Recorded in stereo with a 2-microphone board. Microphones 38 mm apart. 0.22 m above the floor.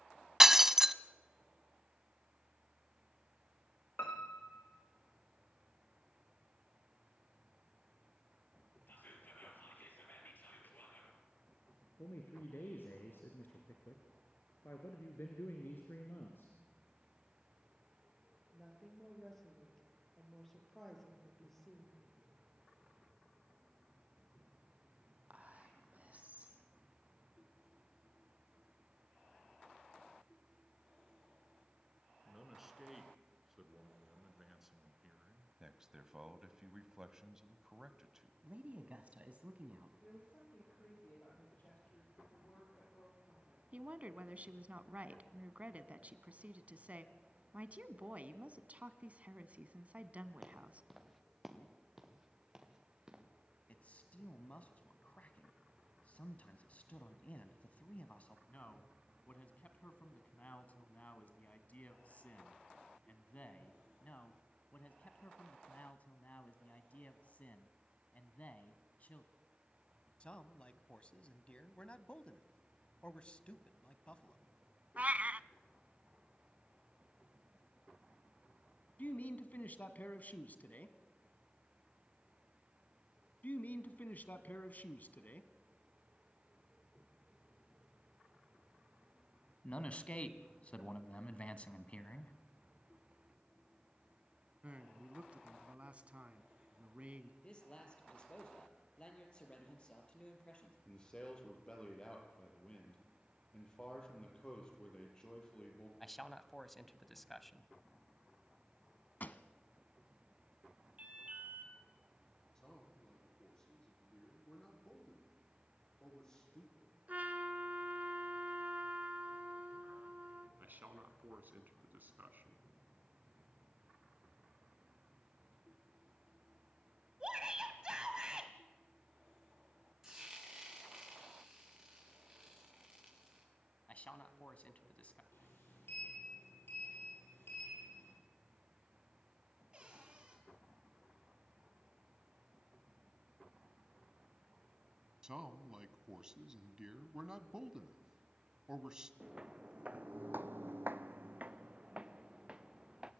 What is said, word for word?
Only three days, eh? Said Mister Pickwick. Why, what have you been doing these three months? Nothing more resolute and more surprising could be seen. I miss None escape, said one of them, advancing in hearing. Next there followed a few reflections of correctitude. Lady Augusta is looking out. There was something creepy about his gestures, the work of girl comfort. He wondered whether she was not right, and regretted that she proceeded to say, "My dear boy, you mustn't talk these heresies inside Dunwood House." Its steel muscles were cracking. Sometimes it stood on end, the three of us all... No, what has kept her from the canal till now is the idea of sin. And they... No, what has kept her from the canal till now is the idea of sin. And they, children. Some, like horses and deer, were not bold enough, or were stupid, like buffalo. Do you mean to finish that pair of shoes today? Do you mean to finish that pair of shoes today? None escape, said one of them, advancing and peering. And we looked at them for the last time, in the rain. This last disposed of, Lanyard surrendered himself to new impressions. And the sails were bellied out by the wind, and far from the coast were they joyfully bore. I shall not force into the discussion. Some, like horses and deer, were not bold enough, or were stupid. I shall not force into the discussion. What are you doing? I shall not force into the discussion. Some, like horses and deer, were not bold enough, or were... St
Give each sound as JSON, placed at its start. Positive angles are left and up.
{"t": 0.4, "sound": "breaking glass", "side_deg": -10, "distance_m": 0.8}
{"t": 4.0, "sound": "a piano", "side_deg": 70, "distance_m": 4.0}
{"t": 8.9, "sound": "whispering", "side_deg": 55, "distance_m": 5.0}
{"t": 12.0, "sound": "a man speaking", "side_deg": 65, "distance_m": 3.0}
{"t": 18.5, "sound": "a woman speaking", "side_deg": 5, "distance_m": 5.5}
{"t": 25.3, "sound": "whispering", "side_deg": -45, "distance_m": 7.0}
{"t": 32.2, "sound": "a man speaking", "side_deg": -5, "distance_m": 3.0}
{"t": 35.6, "sound": "a man speaking", "side_deg": -15, "distance_m": 1.2}
{"t": 38.4, "sound": "a woman speaking", "side_deg": -40, "distance_m": 1.5}
{"t": 40.0, "sound": "a woman speaking", "side_deg": 45, "distance_m": 5.5}
{"t": 43.7, "sound": "a woman speaking", "side_deg": -40, "distance_m": 1.4}
{"t": 50.4, "sound": "footsteps", "side_deg": 10, "distance_m": 4.0}
{"t": 53.7, "sound": "a man speaking", "side_deg": 40, "distance_m": 1.3}
{"t": 58.5, "sound": "a man speaking", "side_deg": 45, "distance_m": 2.0}
{"t": 64.0, "sound": "a man speaking", "side_deg": 45, "distance_m": 1.2}
{"t": 70.2, "sound": "a man speaking", "side_deg": 30, "distance_m": 1.1}
{"t": 75.0, "sound": "a cat meowing", "side_deg": -40, "distance_m": 0.5}
{"t": 79.0, "sound": "a man speaking", "side_deg": 50, "distance_m": 1.7}
{"t": 83.4, "sound": "a man speaking", "side_deg": 50, "distance_m": 1.5}
{"t": 89.6, "sound": "a man speaking", "side_deg": 35, "distance_m": 1.5}
{"t": 94.6, "sound": "a man speaking", "side_deg": -35, "distance_m": 1.7}
{"t": 97.4, "sound": "a man speaking", "side_deg": 30, "distance_m": 5.5}
{"t": 100.8, "sound": "a man speaking", "side_deg": 30, "distance_m": 6.0}
{"t": 106.0, "sound": "a man speaking", "side_deg": 5, "distance_m": 1.0}
{"t": 109.2, "sound": "a pop", "side_deg": 50, "distance_m": 0.9}
{"t": 111.0, "sound": "an alarm", "side_deg": -45, "distance_m": 5.5}
{"t": 112.5, "sound": "a man speaking", "side_deg": 30, "distance_m": 7.5}
{"t": 117.1, "sound": "a trumpet", "side_deg": -40, "distance_m": 1.5}
{"t": 120.6, "sound": "a man speaking", "side_deg": -55, "distance_m": 2.0}
{"t": 127.2, "sound": "a shout", "side_deg": -25, "distance_m": 1.7}
{"t": 130.0, "sound": "frying", "side_deg": -15, "distance_m": 7.0}
{"t": 133.9, "sound": "a man speaking", "side_deg": 40, "distance_m": 1.7}
{"t": 135.3, "sound": "a sliding door", "side_deg": 80, "distance_m": 8.5}
{"t": 139.7, "sound": "a cupboard door", "side_deg": -30, "distance_m": 5.5}
{"t": 145.2, "sound": "a man speaking", "side_deg": -20, "distance_m": 1.4}
{"t": 149.2, "sound": "footsteps", "side_deg": -20, "distance_m": 1.0}